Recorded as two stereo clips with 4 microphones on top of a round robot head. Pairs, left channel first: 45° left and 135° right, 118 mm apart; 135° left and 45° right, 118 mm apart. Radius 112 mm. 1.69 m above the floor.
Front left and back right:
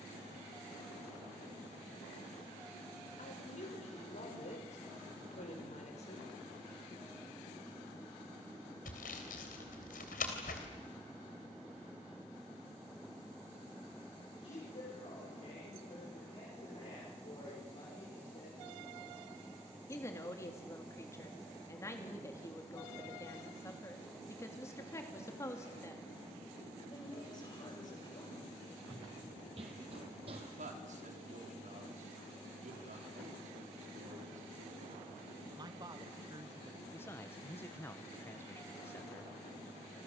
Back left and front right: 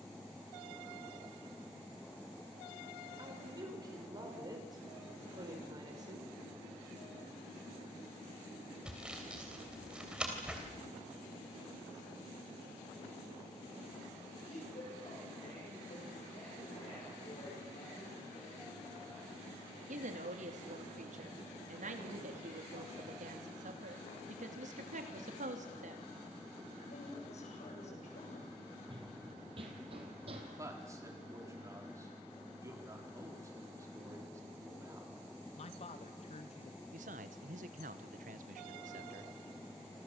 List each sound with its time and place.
3.2 s a woman speaking: 15° left, 5.5 m
8.8 s sawing: 40° left, 3 m
14.3 s a man speaking: 85° left, 7 m
19.9 s a woman speaking: 20° right, 3 m
26.8 s a woman speaking: 105° left, 8 m
28.9 s running footsteps: 90° right, 2.5 m
30.6 s a man speaking: 110° right, 4.5 m
35.6 s a man speaking: 170° left, 1.4 m
36.9 s a man speaking: 25° right, 0.9 m